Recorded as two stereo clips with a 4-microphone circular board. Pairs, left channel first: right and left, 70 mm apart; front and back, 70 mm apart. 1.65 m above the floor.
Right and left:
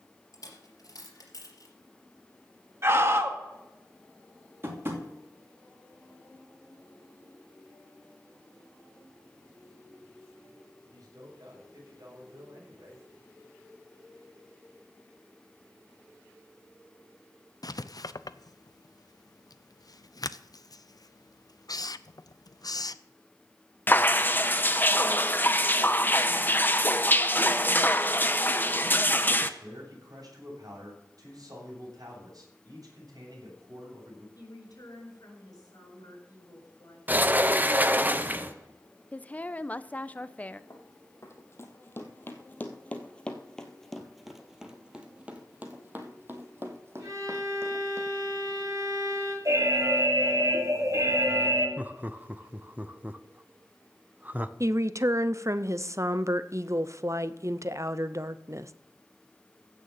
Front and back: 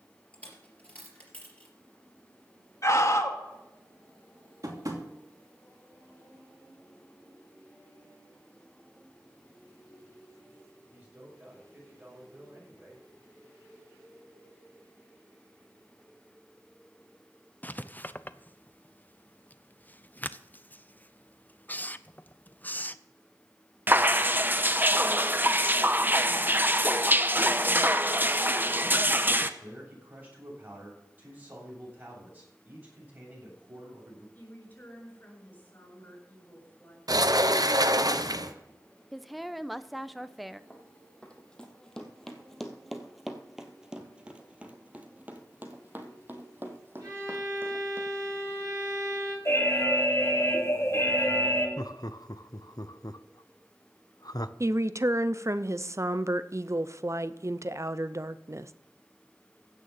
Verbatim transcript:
Soluble tablets, each containing a quarter of a... He returned from his somber, evil flight. His hair and mustache are fair. He returned from his somber eagle flight into outer darkness.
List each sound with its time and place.
0.3 s a dropped coin: 70° right, 3.5 m
2.8 s a scream: 40° left, 2 m
4.6 s tapping: 145° left, 2.5 m
10.9 s a man speaking: 115° left, 6.5 m
17.6 s writing: 65° right, 0.5 m
23.9 s dripping: 135° right, 0.7 m
29.6 s a man speaking: 115° left, 8 m
34.4 s a woman speaking: 60° right, 6.5 m
37.1 s a sliding door: 155° left, 0.7 m
39.1 s a woman speaking: 90° right, 0.5 m
40.7 s running footsteps: 70° right, 2.5 m; by 48.0 s 130° left, 3 m
47.0 s a violin: 135° left, 8 m
49.5 s an alarm: 50° left, 2.5 m
51.8 s laughter: 25° left, 0.8 m
54.6 s a woman speaking: 135° left, 0.6 m